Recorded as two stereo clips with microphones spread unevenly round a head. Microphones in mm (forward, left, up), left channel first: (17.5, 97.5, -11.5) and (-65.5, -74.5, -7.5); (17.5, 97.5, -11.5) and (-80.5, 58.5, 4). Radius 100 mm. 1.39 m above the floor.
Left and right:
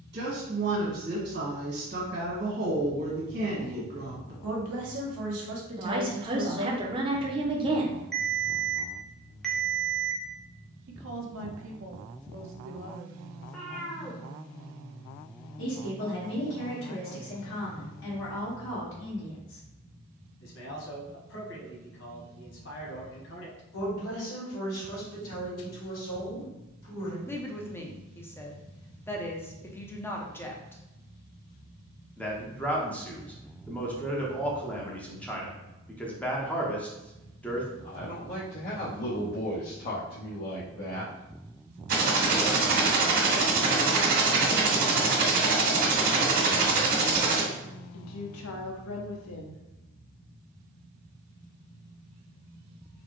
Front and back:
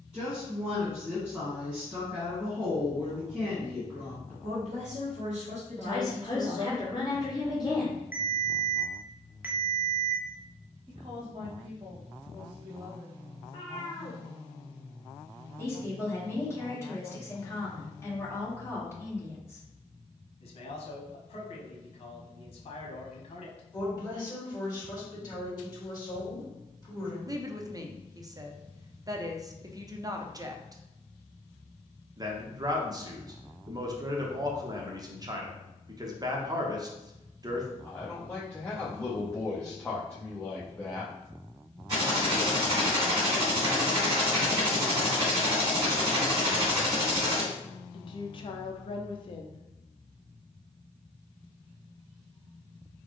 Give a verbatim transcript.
Just one of Zip's eyes stuck out of a hole where the candy had dropped. God bless him for his So I hospitality suppose I'll have to run after him again. He calls black people supposed to be louder. These people had many characteristics in common and were all called Indians. This may also appropriately be called the inspired or incarnate. God bless him for his hospitality to us all. Purim. Leave it with me, he said. That is, if you do not object. Then drought ensues, the most dreaded of all calamities in China, because bad harvests, dearth... I don't like to have little boys talk to me like that. And you, child, run within.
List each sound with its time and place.
0.1 s a woman speaking: 75° right, 1.6 m
4.4 s a woman speaking: 115° right, 1.1 m
5.8 s a woman speaking: 50° right, 0.5 m
8.1 s a ringtone: 150° left, 0.8 m
10.9 s a woman speaking: 95° right, 0.7 m
13.4 s a cat meowing: 20° right, 0.7 m
15.6 s a woman speaking: 85° left, 1.7 m
20.4 s a man speaking: 35° left, 1.0 m
23.7 s a woman speaking: 75° left, 1.9 m
27.3 s a woman speaking: 140° left, 0.7 m
32.2 s a man speaking: 145° left, 0.8 m
37.8 s a man speaking: 100° left, 0.9 m
41.9 s typing on a keyboard: 115° right, 1.9 m
47.9 s a woman speaking: 60° left, 0.5 m